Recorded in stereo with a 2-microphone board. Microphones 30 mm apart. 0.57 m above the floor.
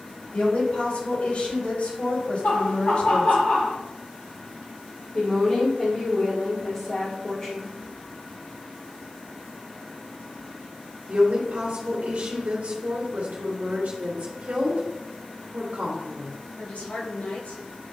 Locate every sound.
0.3 s a woman speaking: 50° left (ahead or behind), 3.5 m
2.4 s laughter: 50° left (ahead or behind), 1.8 m
5.1 s a woman speaking: 30° left (ahead or behind), 1.9 m
11.1 s a woman speaking: 65° right (ahead or behind), 1.8 m
16.6 s a woman speaking: 65° left (ahead or behind), 2.5 m